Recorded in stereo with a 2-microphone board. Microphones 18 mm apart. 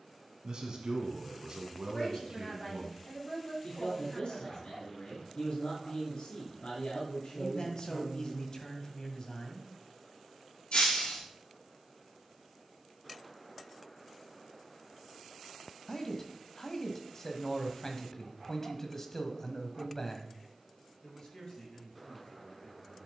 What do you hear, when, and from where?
0.4 s a man speaking: 50° right (ahead or behind), 2.0 m
1.9 s a woman speaking: 40° left (ahead or behind), 4.5 m
3.6 s a man speaking: 70° left (ahead or behind), 3.5 m
7.3 s a man speaking: 45° left (ahead or behind), 1.6 m
10.7 s breaking glass: 80° left, 4 m
15.9 s a man speaking: 30° left (ahead or behind), 1.3 m
21.0 s a man speaking: 40° left (ahead or behind), 4.5 m